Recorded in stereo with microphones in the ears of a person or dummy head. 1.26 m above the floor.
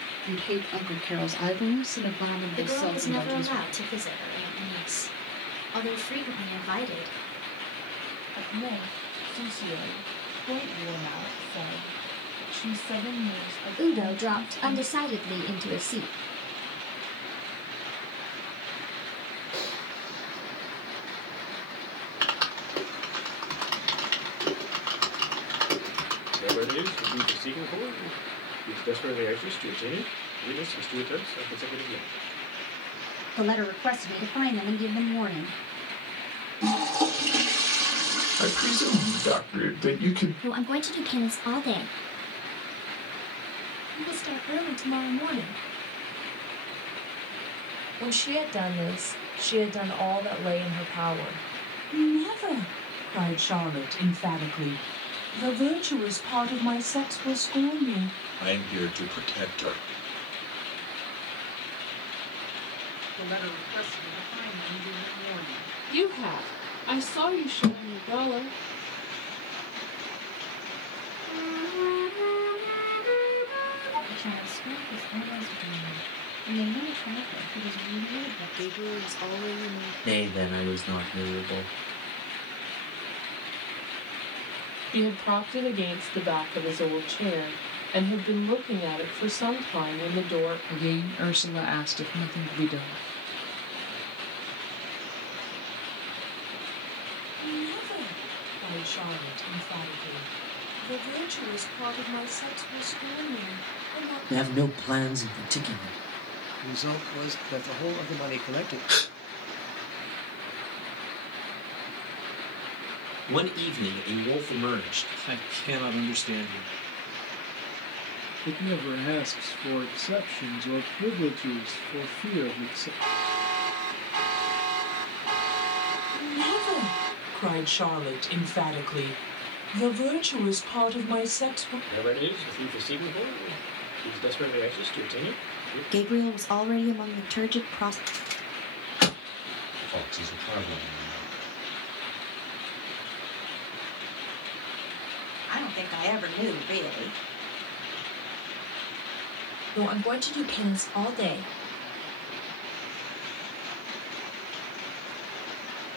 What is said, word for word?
and hate Uncle Carol's eyebrows and abominable self-indulgence. The girl was never allowed to visit her aunt and niece, although frequently invited. At most, sincerely, quite worn out, said that she seven years of Udo dropped undecidedly into a seat. Whatever it is that you're seeking for, he's desperately anxious to attain it. Venus has two attempts at consecutive length. The letter requested me to find them and give them warning. I presume, Doctor, that you can... No, I'm going to do penance all day. You will start early tomorrow morning. When she had done this, she had done all that lay in her power. Never, cried Charlotte emphatically. The virtuous part of my sex will scorn me. I am here to protect her. The letter requested me to find them and give them warning. You have. I saw you show me a dollar. The child spoke with almost dreaming, and they knew a trifle who was really but Gabriel was already moved. Nay, then I was not miserable. He had propped it against the back of his old chair, and had been looking at it for some time when the door... Again, Ursula asked if nothing could be done. Never, cried Charlotte emphatically. The virtuous part of my sex will scorn me. I have no plans in particular. The result was that the whole of the money collected... One evening, a wolf emerged. I cannot understand you. It never asks for exceptions or privileges for fear of exceptions. Never, cried Charlotte emphatically. The virtuous part of my sex will... Whatever it is, the thief is seeking for, he's desperately anxious to attain it. Gabriel was already among the turgid prostitutes. Foxes are traveling. I don't think I ever knew, really. No, I'm going to do penance all day.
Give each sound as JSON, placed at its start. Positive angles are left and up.
{"t": 0.3, "sound": "a woman speaking", "side_deg": -35, "distance_m": 0.8}
{"t": 2.6, "sound": "a woman speaking", "side_deg": 65, "distance_m": 1.3}
{"t": 8.4, "sound": "a woman speaking", "side_deg": 45, "distance_m": 1.3}
{"t": 13.8, "sound": "a woman speaking", "side_deg": -25, "distance_m": 1.0}
{"t": 19.5, "sound": "typing on a keyboard", "side_deg": -15, "distance_m": 0.8}
{"t": 26.4, "sound": "a man speaking", "side_deg": 55, "distance_m": 0.9}
{"t": 33.4, "sound": "a woman speaking", "side_deg": 25, "distance_m": 1.0}
{"t": 36.6, "sound": "a toilet flushing", "side_deg": -20, "distance_m": 0.6}
{"t": 38.4, "sound": "a man speaking", "side_deg": 75, "distance_m": 1.9}
{"t": 40.4, "sound": "a woman speaking", "side_deg": 60, "distance_m": 0.6}
{"t": 44.0, "sound": "a woman speaking", "side_deg": 75, "distance_m": 1.8}
{"t": 48.0, "sound": "a woman speaking", "side_deg": -15, "distance_m": 0.9}
{"t": 51.9, "sound": "a woman speaking", "side_deg": -10, "distance_m": 0.9}
{"t": 58.4, "sound": "a man speaking", "side_deg": 85, "distance_m": 1.3}
{"t": 63.2, "sound": "a woman speaking", "side_deg": 60, "distance_m": 2.0}
{"t": 65.9, "sound": "a woman speaking", "side_deg": 65, "distance_m": 0.9}
{"t": 67.6, "sound": "a thud", "side_deg": 60, "distance_m": 2.5}
{"t": 71.3, "sound": "a flute", "side_deg": 75, "distance_m": 1.6}
{"t": 74.1, "sound": "a woman speaking", "side_deg": 55, "distance_m": 1.1}
{"t": 78.6, "sound": "a woman speaking", "side_deg": 60, "distance_m": 0.9}
{"t": 80.0, "sound": "a man speaking", "side_deg": 75, "distance_m": 2.5}
{"t": 84.9, "sound": "a woman speaking", "side_deg": 80, "distance_m": 1.7}
{"t": 90.7, "sound": "a woman speaking", "side_deg": 55, "distance_m": 0.7}
{"t": 97.4, "sound": "a woman speaking", "side_deg": 70, "distance_m": 1.6}
{"t": 104.3, "sound": "a man speaking", "side_deg": 15, "distance_m": 0.6}
{"t": 106.6, "sound": "a man speaking", "side_deg": 55, "distance_m": 0.6}
{"t": 108.9, "sound": "a gasp", "side_deg": 85, "distance_m": 2.0}
{"t": 113.3, "sound": "a man speaking", "side_deg": 85, "distance_m": 1.6}
{"t": 115.2, "sound": "a man speaking", "side_deg": -50, "distance_m": 0.5}
{"t": 118.5, "sound": "a man speaking", "side_deg": 70, "distance_m": 0.8}
{"t": 123.0, "sound": "a buzzer", "side_deg": -40, "distance_m": 0.7}
{"t": 126.1, "sound": "a woman speaking", "side_deg": 75, "distance_m": 1.8}
{"t": 131.9, "sound": "a man speaking", "side_deg": 65, "distance_m": 2.0}
{"t": 135.9, "sound": "a woman speaking", "side_deg": 55, "distance_m": 0.8}
{"t": 138.1, "sound": "a rattle", "side_deg": 70, "distance_m": 1.2}
{"t": 139.8, "sound": "a man speaking", "side_deg": 65, "distance_m": 2.0}
{"t": 145.5, "sound": "a woman speaking", "side_deg": 65, "distance_m": 1.5}
{"t": 149.8, "sound": "a woman speaking", "side_deg": 80, "distance_m": 2.0}